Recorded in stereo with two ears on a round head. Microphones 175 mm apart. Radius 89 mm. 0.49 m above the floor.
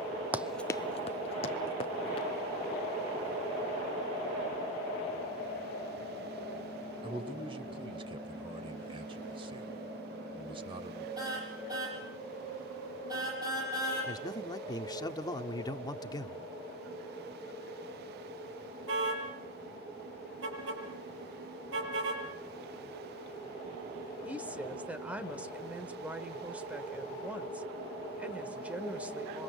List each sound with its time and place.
0.3 s running footsteps: 10° right (ahead or behind), 0.8 m; by 2.3 s 30° left (ahead or behind), 2.5 m
7.0 s a man speaking: 30° right (ahead or behind), 2.5 m
11.2 s a car horn: 20° right (ahead or behind), 6.5 m
14.1 s a man speaking: 20° left (ahead or behind), 1.0 m
18.9 s a car horn: 70° right (ahead or behind), 6 m
24.2 s a woman speaking: 10° right (ahead or behind), 1.3 m